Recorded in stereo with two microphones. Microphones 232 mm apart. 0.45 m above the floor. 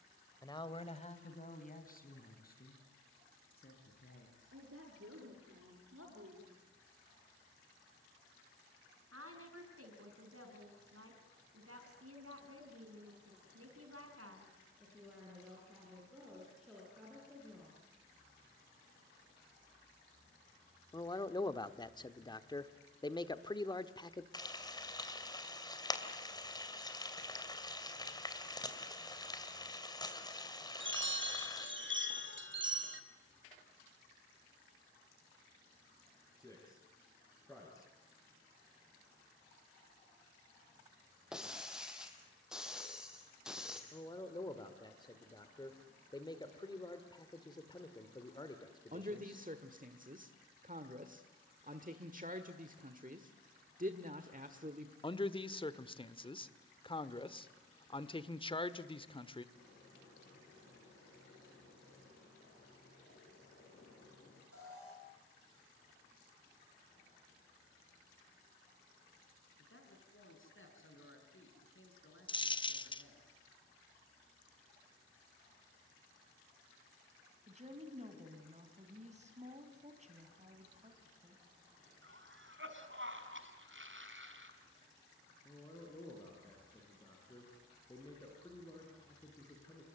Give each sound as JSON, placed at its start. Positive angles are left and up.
{"t": 0.4, "sound": "a woman speaking", "side_deg": 15, "distance_m": 1.5}
{"t": 4.5, "sound": "a woman speaking", "side_deg": -70, "distance_m": 6.5}
{"t": 9.1, "sound": "a woman speaking", "side_deg": -70, "distance_m": 5.5}
{"t": 14.8, "sound": "a woman speaking", "side_deg": -5, "distance_m": 7.0}
{"t": 20.9, "sound": "a man speaking", "side_deg": 20, "distance_m": 1.0}
{"t": 24.3, "sound": "frying", "side_deg": 15, "distance_m": 2.5}
{"t": 30.8, "sound": "a chime", "side_deg": -55, "distance_m": 2.0}
{"t": 36.4, "sound": "a man speaking", "side_deg": 10, "distance_m": 8.5}
{"t": 41.3, "sound": "breaking glass", "side_deg": -5, "distance_m": 3.0}
{"t": 43.9, "sound": "a man speaking", "side_deg": 20, "distance_m": 1.8}
{"t": 48.9, "sound": "a man speaking", "side_deg": -35, "distance_m": 1.5}
{"t": 55.0, "sound": "a man speaking", "side_deg": 20, "distance_m": 1.2}
{"t": 59.5, "sound": "boiling", "side_deg": 40, "distance_m": 9.5}
{"t": 64.5, "sound": "an alarm", "side_deg": -75, "distance_m": 5.0}
{"t": 69.6, "sound": "a man speaking", "side_deg": 55, "distance_m": 6.0}
{"t": 72.3, "sound": "a dropped coin", "side_deg": 20, "distance_m": 0.9}
{"t": 77.5, "sound": "a woman speaking", "side_deg": -30, "distance_m": 3.0}
{"t": 82.0, "sound": "a cough", "side_deg": -55, "distance_m": 4.5}
{"t": 85.5, "sound": "a man speaking", "side_deg": 15, "distance_m": 5.5}